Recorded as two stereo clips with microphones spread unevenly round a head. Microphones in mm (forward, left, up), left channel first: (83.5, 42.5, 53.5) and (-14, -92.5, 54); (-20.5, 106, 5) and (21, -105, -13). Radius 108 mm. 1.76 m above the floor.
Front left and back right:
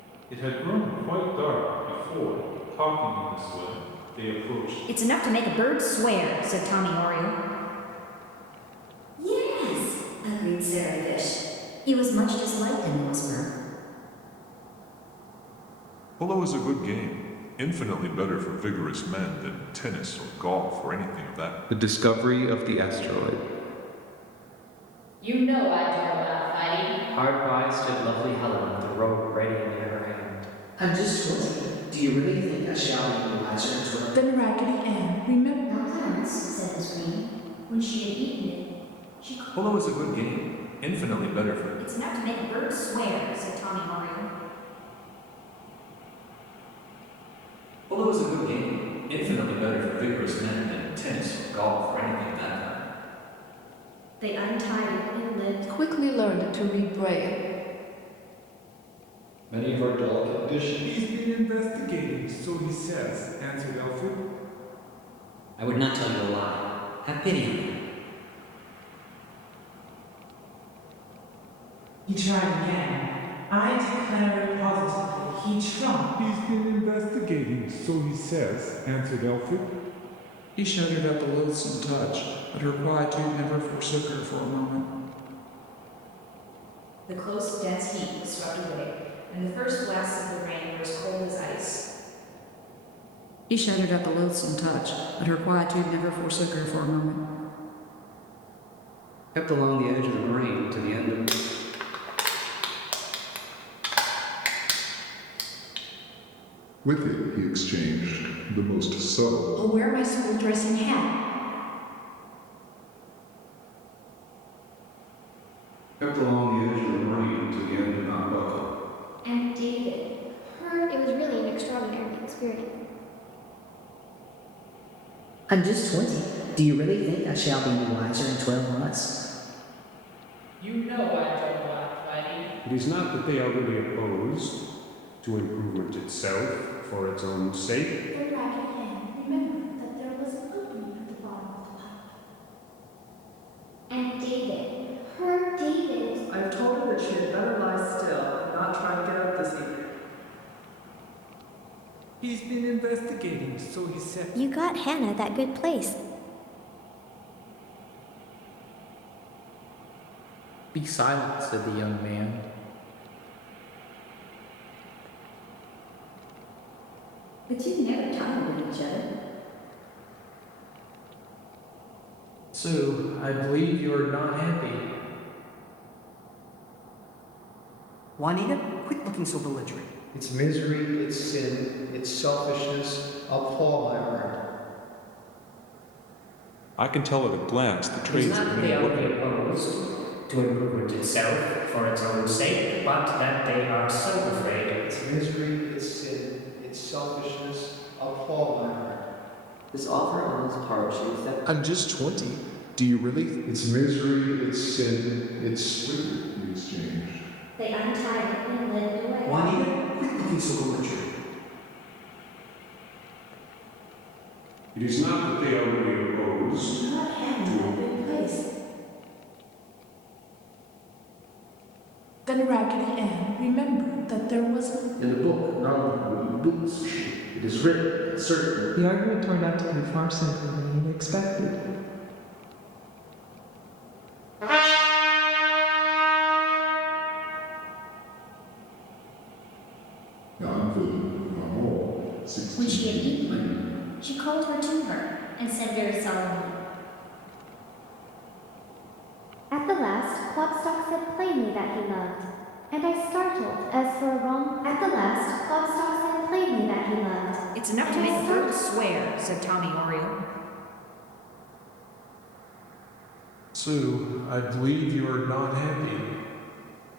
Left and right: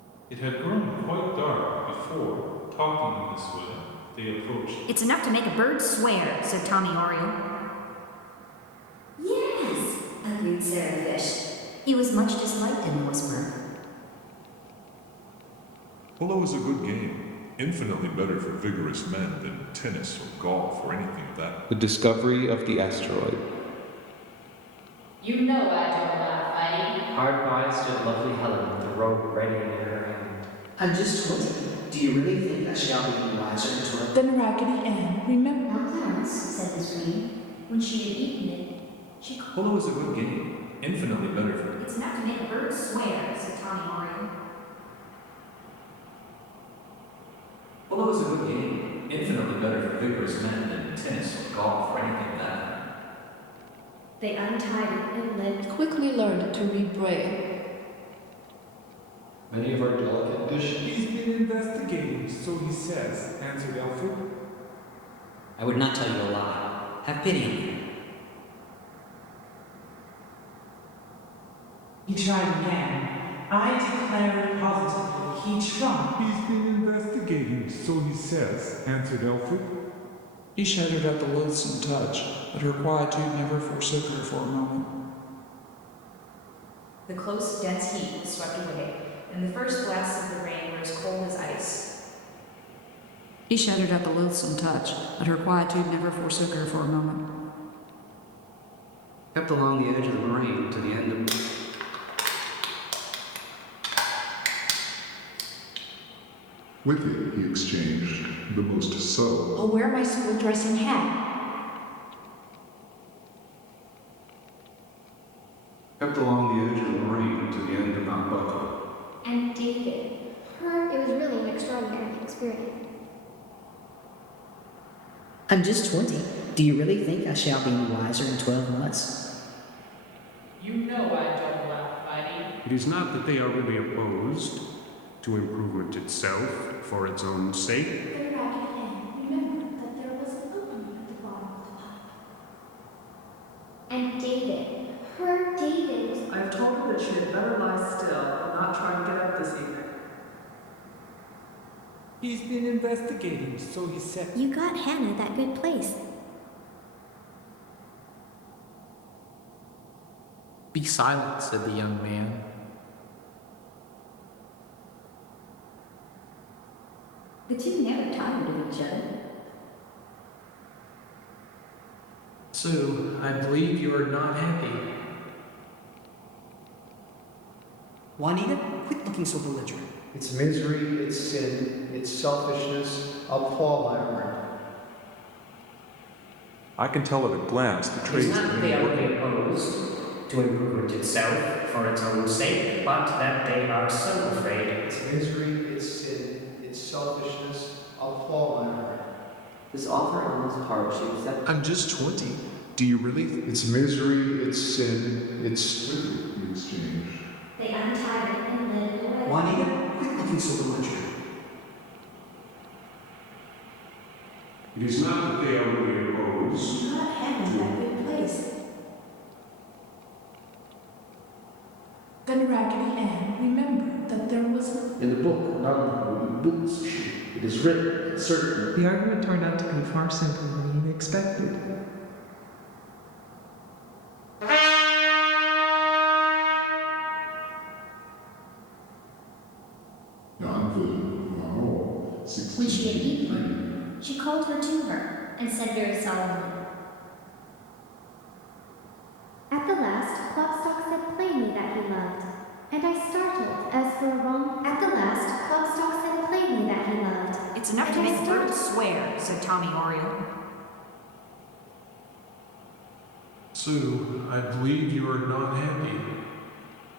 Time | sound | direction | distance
0.3 | a man speaking | 155° left | 2.5 m
4.9 | a woman speaking | 110° left | 0.7 m
9.2 | a woman speaking | 150° right | 3.5 m
11.9 | a woman speaking | 85° left | 1.4 m
16.2 | a man speaking | 35° right | 0.8 m
21.7 | a man speaking | 145° right | 0.5 m
25.2 | a woman speaking | 85° right | 3.5 m
27.1 | a man speaking | 10° right | 2.0 m
30.8 | a man speaking | 165° left | 3.5 m
34.1 | a woman speaking | 45° left | 1.0 m
35.6 | a woman speaking | 10° left | 1.8 m
37.7 | a woman speaking | 150° left | 3 m
39.6 | a man speaking | 25° right | 1.5 m
41.8 | a woman speaking | 10° right | 3.5 m
47.9 | a man speaking | 75° right | 4 m
54.2 | a woman speaking | 140° right | 2 m
55.6 | a woman speaking | 15° right | 0.9 m
59.5 | a man speaking | 80° right | 3 m
60.9 | a man speaking | 150° right | 1.6 m
65.6 | a man speaking | 170° left | 1.1 m
72.1 | a woman speaking | straight behind | 4 m
76.2 | a man speaking | 95° right | 0.5 m
80.6 | a woman speaking | 50° left | 0.9 m
87.1 | a woman speaking | 175° right | 2 m
93.5 | a woman speaking | 75° left | 0.5 m
99.3 | a man speaking | 95° right | 1.2 m
101.3 | crumpling | 45° right | 1.0 m
106.8 | a man speaking | 105° right | 1.0 m
109.6 | a woman speaking | 15° left | 1.6 m
116.0 | a man speaking | 170° right | 2.5 m
119.2 | a woman speaking | 165° left | 3 m
120.9 | a woman speaking | straight ahead | 1.2 m
125.5 | a man speaking | 155° left | 0.5 m
130.6 | a woman speaking | 85° right | 2.5 m
132.7 | a man speaking | 120° left | 0.6 m
138.1 | a woman speaking | 115° right | 2.5 m
143.9 | a woman speaking | 170° left | 1.3 m
146.3 | a woman speaking | 110° right | 1.8 m
152.2 | a man speaking | 145° right | 0.9 m
154.3 | a woman speaking | 35° right | 0.5 m
160.8 | a man speaking | 100° left | 0.5 m
167.5 | a woman speaking | 90° left | 1.1 m
172.5 | a man speaking | 135° left | 1.3 m
178.2 | a man speaking | 20° right | 0.9 m
180.1 | a man speaking | 25° left | 1.5 m
186.8 | a man speaking | straight ahead | 0.6 m
188.1 | a man speaking | 5° right | 2.5 m
194.8 | a man speaking | 75° right | 2.0 m
199.7 | a man speaking | 5° right | 1.9 m
201.5 | a man speaking | 60° right | 0.7 m
203.5 | a man speaking | 165° left | 0.9 m
205.8 | a man speaking | 150° left | 2 m
207.6 | a woman speaking | 60° right | 1.8 m
209.2 | a man speaking | 160° left | 3.5 m
214.8 | a man speaking | 75° right | 3 m
216.6 | a woman speaking | straight behind | 3.5 m
222.3 | a woman speaking | 35° right | 1.8 m
225.0 | a man speaking | 140° right | 1.4 m
228.8 | a woman speaking | 70° right | 0.7 m
234.4 | a trumpet | 150° left | 1.6 m
240.4 | a man speaking | 100° right | 2.5 m
242.6 | a woman speaking | 10° right | 1.8 m
249.5 | a woman speaking | 45° right | 0.6 m
254.6 | a woman speaking | 150° left | 2.0 m
257.6 | a woman speaking | 90° right | 0.9 m
263.6 | a man speaking | 55° right | 1.3 m